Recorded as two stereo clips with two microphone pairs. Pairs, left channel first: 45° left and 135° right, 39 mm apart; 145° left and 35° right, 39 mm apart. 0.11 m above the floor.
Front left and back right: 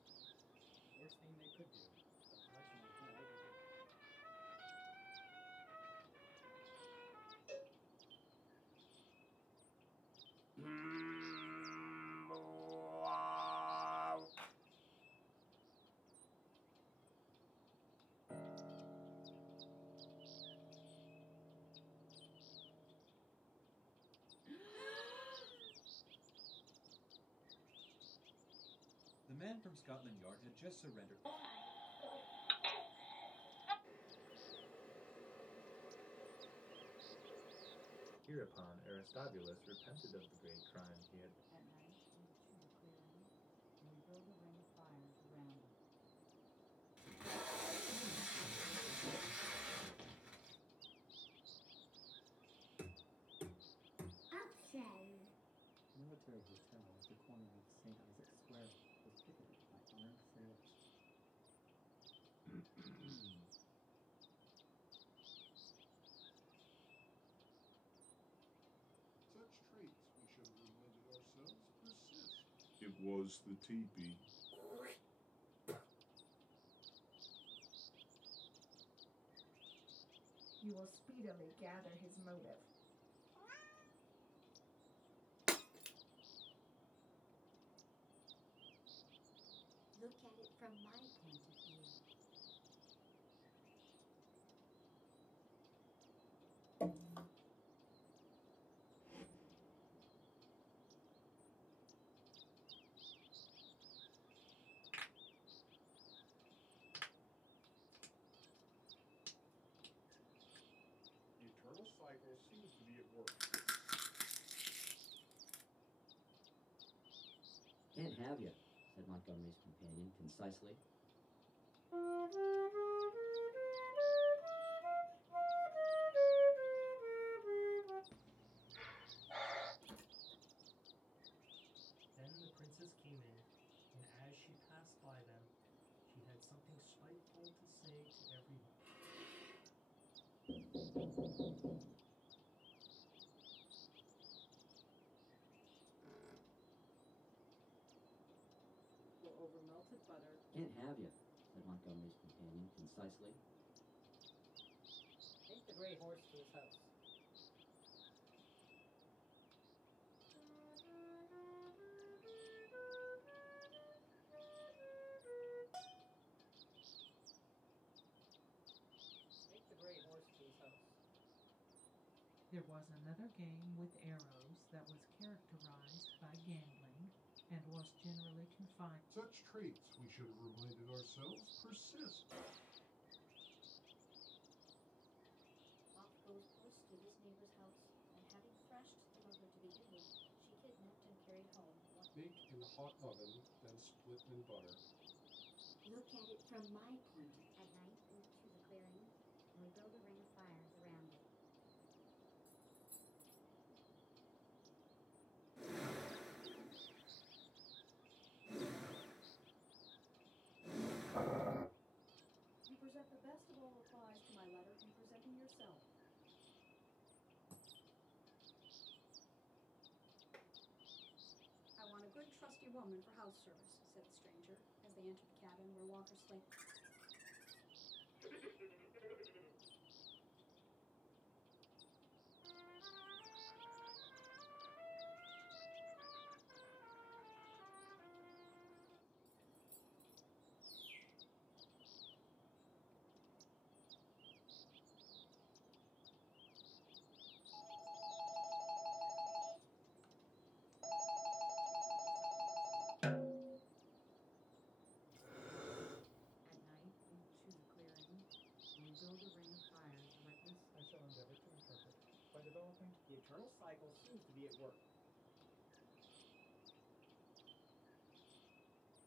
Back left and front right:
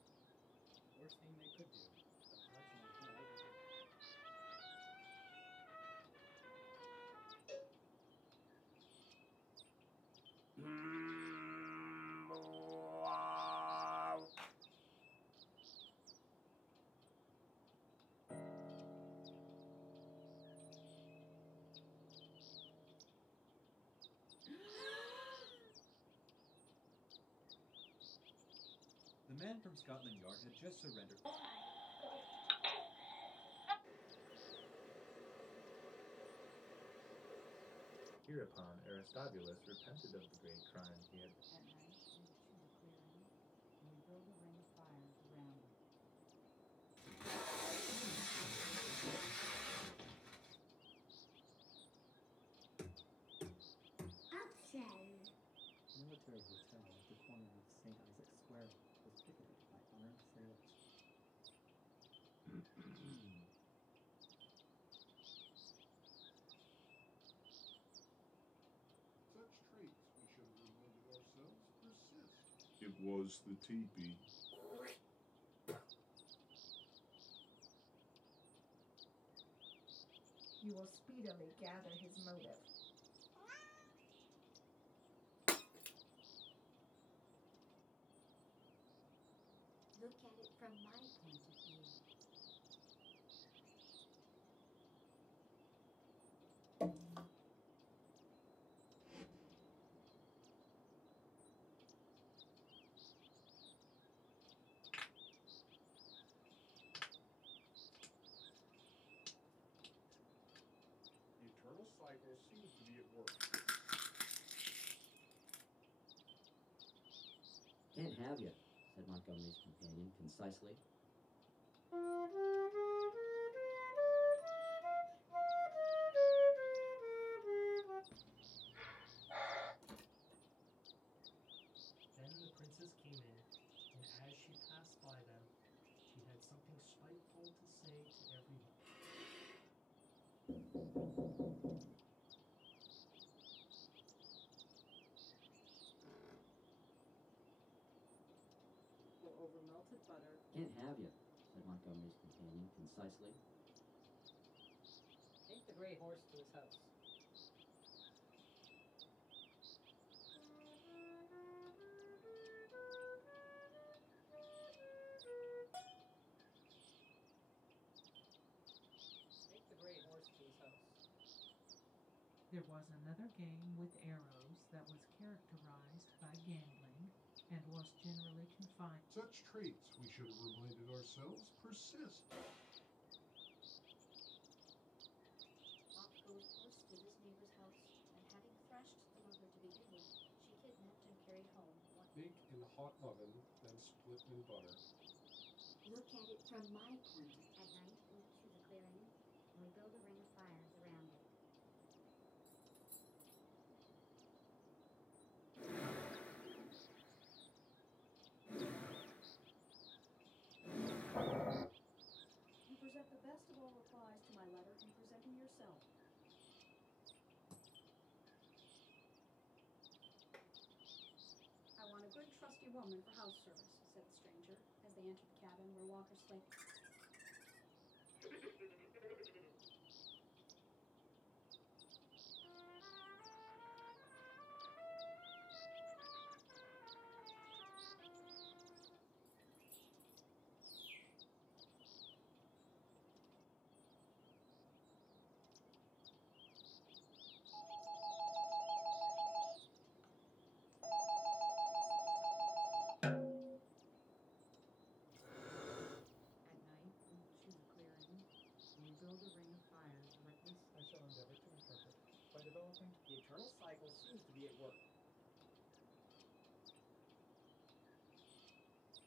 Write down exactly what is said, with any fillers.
Worst thing they could do. Wow. The man from Scotland Yard had just surrendered. Hereupon Aristobulus repented of the great crime he had. At night, into the clearing, and we build a ring of fires around it. Action! The military hotel at the corner of Saint Isaac Square was picketed by armed sailors. Such traits, we should have reminded ourselves, persist. It was the teepee. You will speedily gather his motive. Look at it from my point of view. The eternal cycle seems to be at work. Can't have you, said Montgomery's companion concisely. Then the princess came in, and as she passed by them, she had something spiteful to say to everyone. Over melted butter. Can't have you, said Montgomery's companion concisely. Take the gray horse to his house. Take the gray horse to his house. There was another game with arrows that was characterized by gambling and was generally confined. Such traits, we should have reminded ourselves, persist. Off goes puss to this neighbor's house, and having thrashed the mother to begin with, she kidnapped and carried home one. Bake in the hot oven, then split in butter. Look at it from my point. At night, into the clearing, and we build a ring of fires around it. You present the best of all replies to my letter in presenting yourself. I want a good, trusty woman for house service, said the stranger, as they entered the cabin where Walker slept. The eternal cycle seems to be at work.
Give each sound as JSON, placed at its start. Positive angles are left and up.
{"t": 0.9, "sound": "a man speaking", "azimuth_deg": -55, "distance_m": 1.5}
{"t": 2.5, "sound": "a trumpet", "azimuth_deg": -130, "distance_m": 3.0}
{"t": 7.5, "sound": "a cowbell", "azimuth_deg": -160, "distance_m": 3.0}
{"t": 10.6, "sound": "singing", "azimuth_deg": -60, "distance_m": 0.5}
{"t": 14.4, "sound": "a clap", "azimuth_deg": 65, "distance_m": 1.6}
{"t": 18.3, "sound": "a piano", "azimuth_deg": -170, "distance_m": 1.6}
{"t": 24.4, "sound": "a gasp", "azimuth_deg": 55, "distance_m": 1.4}
{"t": 29.3, "sound": "a man speaking", "azimuth_deg": 105, "distance_m": 1.3}
{"t": 31.2, "sound": "a baby crying", "azimuth_deg": 15, "distance_m": 0.7}
{"t": 33.8, "sound": "boiling", "azimuth_deg": 65, "distance_m": 1.6}
{"t": 38.3, "sound": "a man speaking", "azimuth_deg": 90, "distance_m": 1.1}
{"t": 41.5, "sound": "a woman speaking", "azimuth_deg": -165, "distance_m": 3.0}
{"t": 47.0, "sound": "tape being pulled", "azimuth_deg": -160, "distance_m": 1.7}
{"t": 52.8, "sound": "knocking", "azimuth_deg": -145, "distance_m": 2.0}
{"t": 54.3, "sound": "a child speaking", "azimuth_deg": -145, "distance_m": 1.0}
{"t": 55.9, "sound": "a man speaking", "azimuth_deg": -125, "distance_m": 2.0}
{"t": 62.5, "sound": "throat clearing", "azimuth_deg": 25, "distance_m": 0.6}
{"t": 69.3, "sound": "a man speaking", "azimuth_deg": -20, "distance_m": 1.6}
{"t": 72.8, "sound": "a man speaking", "azimuth_deg": 100, "distance_m": 1.0}
{"t": 74.5, "sound": "throat clearing", "azimuth_deg": -160, "distance_m": 2.0}
{"t": 80.6, "sound": "a woman speaking", "azimuth_deg": -165, "distance_m": 3.0}
{"t": 83.3, "sound": "a cat meowing", "azimuth_deg": 55, "distance_m": 0.6}
{"t": 85.5, "sound": "breaking glass", "azimuth_deg": 165, "distance_m": 1.2}
{"t": 90.0, "sound": "a woman speaking", "azimuth_deg": 160, "distance_m": 1.3}
{"t": 96.8, "sound": "dripping", "azimuth_deg": 35, "distance_m": 1.2}
{"t": 99.0, "sound": "a whoosh", "azimuth_deg": 30, "distance_m": 0.9}
{"t": 104.9, "sound": "a pop", "azimuth_deg": -150, "distance_m": 2.0}
{"t": 111.4, "sound": "a man speaking", "azimuth_deg": 70, "distance_m": 1.6}
{"t": 113.3, "sound": "a crack", "azimuth_deg": 120, "distance_m": 0.6}
{"t": 117.9, "sound": "a man speaking", "azimuth_deg": 40, "distance_m": 1.4}
{"t": 121.9, "sound": "a flute", "azimuth_deg": -115, "distance_m": 0.7}
{"t": 128.1, "sound": "breathing", "azimuth_deg": -30, "distance_m": 1.3}
{"t": 129.8, "sound": "tearing paper", "azimuth_deg": -135, "distance_m": 1.7}
{"t": 132.2, "sound": "a man speaking", "azimuth_deg": -155, "distance_m": 3.0}
{"t": 138.8, "sound": "dishes clattering", "azimuth_deg": -115, "distance_m": 1.2}
{"t": 140.5, "sound": "knocking", "azimuth_deg": 65, "distance_m": 1.1}
{"t": 145.7, "sound": "a squeak", "azimuth_deg": 165, "distance_m": 0.9}
{"t": 149.2, "sound": "a woman speaking", "azimuth_deg": -140, "distance_m": 1.3}
{"t": 150.5, "sound": "a man speaking", "azimuth_deg": 20, "distance_m": 1.3}
{"t": 155.5, "sound": "a man speaking", "azimuth_deg": -150, "distance_m": 2.0}
{"t": 160.3, "sound": "a flute", "azimuth_deg": 140, "distance_m": 0.5}
{"t": 165.7, "sound": "a bell", "azimuth_deg": -65, "distance_m": 0.7}
{"t": 169.5, "sound": "a man speaking", "azimuth_deg": -135, "distance_m": 2.5}
{"t": 172.5, "sound": "a woman speaking", "azimuth_deg": -80, "distance_m": 1.6}
{"t": 179.1, "sound": "a man speaking", "azimuth_deg": -155, "distance_m": 3.0}
{"t": 182.3, "sound": "a gunshot", "azimuth_deg": -140, "distance_m": 2.5}
{"t": 185.9, "sound": "a woman speaking", "azimuth_deg": -155, "distance_m": 3.0}
{"t": 192.2, "sound": "a man speaking", "azimuth_deg": -175, "distance_m": 1.9}
{"t": 195.8, "sound": "a woman speaking", "azimuth_deg": -165, "distance_m": 2.5}
{"t": 197.6, "sound": "a woman speaking", "azimuth_deg": 10, "distance_m": 1.4}
{"t": 202.4, "sound": "keys jangling", "azimuth_deg": -170, "distance_m": 2.5}
{"t": 205.6, "sound": "a whoosh", "azimuth_deg": 140, "distance_m": 0.6}
{"t": 211.1, "sound": "boiling", "azimuth_deg": -160, "distance_m": 1.9}
{"t": 212.7, "sound": "a woman speaking", "azimuth_deg": -135, "distance_m": 2.0}
{"t": 217.5, "sound": "a dropped coin", "azimuth_deg": -105, "distance_m": 1.2}
{"t": 220.3, "sound": "tapping", "azimuth_deg": 85, "distance_m": 0.7}
{"t": 221.8, "sound": "a woman speaking", "azimuth_deg": -55, "distance_m": 1.2}
{"t": 226.5, "sound": "laughter", "azimuth_deg": 45, "distance_m": 1.9}
{"t": 232.4, "sound": "a trumpet", "azimuth_deg": -155, "distance_m": 2.0}
{"t": 239.2, "sound": "keys jangling", "azimuth_deg": -5, "distance_m": 1.6}
{"t": 240.6, "sound": "a bird", "azimuth_deg": 5, "distance_m": 0.7}
{"t": 247.5, "sound": "a phone ringing", "azimuth_deg": -50, "distance_m": 0.8}
{"t": 253.0, "sound": "a snare drum", "azimuth_deg": -70, "distance_m": 1.0}
{"t": 255.1, "sound": "breathing", "azimuth_deg": -170, "distance_m": 2.0}
{"t": 256.4, "sound": "a woman speaking", "azimuth_deg": -40, "distance_m": 1.1}
{"t": 260.4, "sound": "a man speaking", "azimuth_deg": -150, "distance_m": 3.0}
{"t": 263.1, "sound": "a man speaking", "azimuth_deg": -130, "distance_m": 3.0}